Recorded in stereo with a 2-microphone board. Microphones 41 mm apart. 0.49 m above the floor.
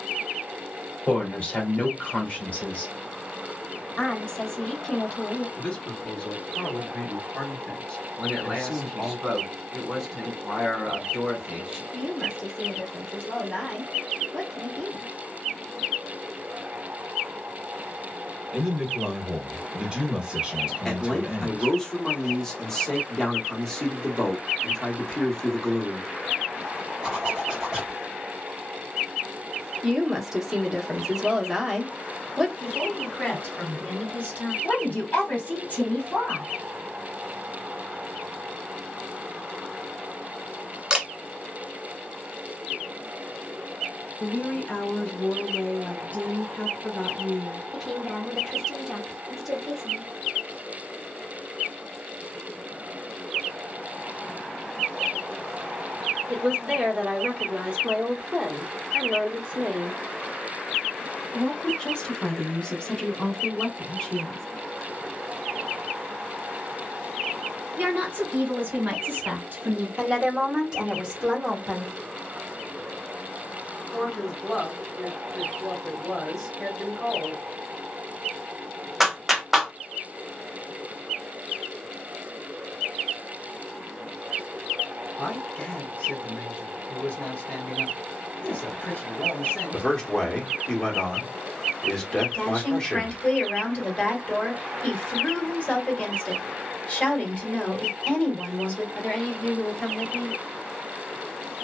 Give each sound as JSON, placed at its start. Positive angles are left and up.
{"t": 1.1, "sound": "a woman speaking", "side_deg": 35, "distance_m": 1.2}
{"t": 4.0, "sound": "a woman speaking", "side_deg": 20, "distance_m": 0.7}
{"t": 5.6, "sound": "a man speaking", "side_deg": 25, "distance_m": 1.2}
{"t": 8.2, "sound": "a man speaking", "side_deg": -5, "distance_m": 1.6}
{"t": 11.9, "sound": "a woman speaking", "side_deg": 10, "distance_m": 1.0}
{"t": 18.5, "sound": "a man speaking", "side_deg": -20, "distance_m": 0.9}
{"t": 20.9, "sound": "a man speaking", "side_deg": 10, "distance_m": 0.9}
{"t": 27.0, "sound": "a zipper", "side_deg": -20, "distance_m": 1.2}
{"t": 29.8, "sound": "a woman speaking", "side_deg": -15, "distance_m": 0.7}
{"t": 32.6, "sound": "a woman speaking", "side_deg": 30, "distance_m": 1.7}
{"t": 34.6, "sound": "a woman speaking", "side_deg": 45, "distance_m": 1.1}
{"t": 40.9, "sound": "a camera shutter", "side_deg": -25, "distance_m": 0.7}
{"t": 44.2, "sound": "a woman speaking", "side_deg": 45, "distance_m": 1.8}
{"t": 47.7, "sound": "a woman speaking", "side_deg": -10, "distance_m": 1.0}
{"t": 56.3, "sound": "a woman speaking", "side_deg": -30, "distance_m": 0.9}
{"t": 61.3, "sound": "a woman speaking", "side_deg": 20, "distance_m": 0.8}
{"t": 67.8, "sound": "a woman speaking", "side_deg": -50, "distance_m": 1.2}
{"t": 70.0, "sound": "a woman speaking", "side_deg": -25, "distance_m": 1.2}
{"t": 73.9, "sound": "a woman speaking", "side_deg": 0, "distance_m": 1.6}
{"t": 79.0, "sound": "a clap", "side_deg": -5, "distance_m": 0.5}
{"t": 85.2, "sound": "a man speaking", "side_deg": 40, "distance_m": 1.8}
{"t": 89.7, "sound": "a man speaking", "side_deg": 15, "distance_m": 1.0}
{"t": 92.3, "sound": "a woman speaking", "side_deg": 30, "distance_m": 1.6}
{"t": 98.9, "sound": "a woman speaking", "side_deg": 25, "distance_m": 0.8}